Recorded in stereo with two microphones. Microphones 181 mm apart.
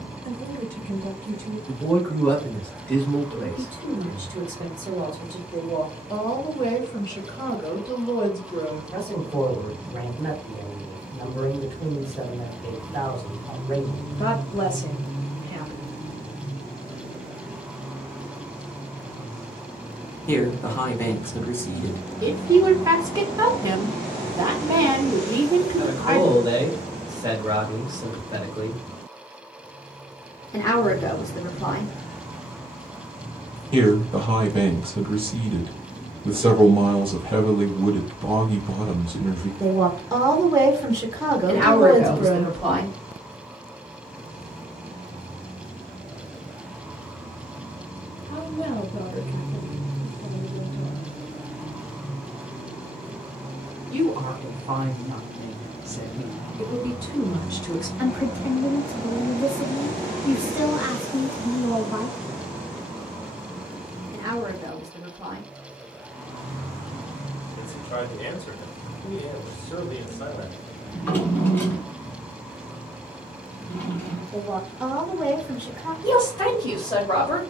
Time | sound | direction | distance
0.2 | a woman speaking | 35° right (ahead or behind) | 1.5 m
1.7 | a man speaking | 5° left (ahead or behind) | 1.1 m
3.3 | a woman speaking | 25° right (ahead or behind) | 1.2 m
5.5 | a woman speaking | 25° left (ahead or behind) | 1.6 m
8.9 | a man speaking | 5° left (ahead or behind) | 1.6 m
14.2 | a woman speaking | 20° left (ahead or behind) | 1.3 m
20.3 | a man speaking | 10° left (ahead or behind) | 0.8 m
22.2 | a woman speaking | 20° right (ahead or behind) | 0.7 m
25.8 | a man speaking | 20° right (ahead or behind) | 0.9 m
30.5 | a woman speaking | 20° left (ahead or behind) | 0.7 m
33.7 | a man speaking | 30° right (ahead or behind) | 1.0 m
39.6 | a woman speaking | 15° right (ahead or behind) | 0.8 m
41.5 | a woman speaking | centre (ahead or behind) | 1.7 m
48.2 | a woman speaking | 35° left (ahead or behind) | 1.9 m
53.9 | a woman speaking | 35° right (ahead or behind) | 1.4 m
56.6 | a woman speaking | 20° left (ahead or behind) | 1.4 m
58.0 | a woman speaking | 10° right (ahead or behind) | 1.1 m
64.1 | a woman speaking | 20° right (ahead or behind) | 0.9 m
67.6 | a man speaking | 30° left (ahead or behind) | 0.9 m
70.9 | a drawer | 10° left (ahead or behind) | 1.0 m
74.3 | a woman speaking | 5° right (ahead or behind) | 1.1 m
76.0 | a woman speaking | 25° left (ahead or behind) | 1.5 m